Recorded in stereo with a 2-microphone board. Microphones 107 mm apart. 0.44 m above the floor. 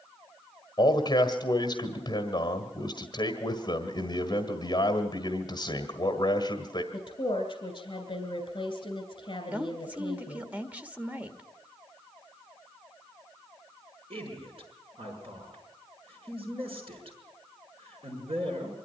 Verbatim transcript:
All the castaways could depend on was to take with them, in the event of the island beginning to sink, what rations they The torch, which had been replaced in its cavity in Don't the seem to feel pavement. anxious, Mike. Idiot, I thought. He's missed it. And there,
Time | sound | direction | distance
0.8 | a man speaking | 45° left (ahead or behind) | 1.7 m
6.9 | a woman speaking | 50° left (ahead or behind) | 2.5 m
9.5 | a woman speaking | 15° right (ahead or behind) | 1.5 m
14.1 | a man speaking | 55° right (ahead or behind) | 6 m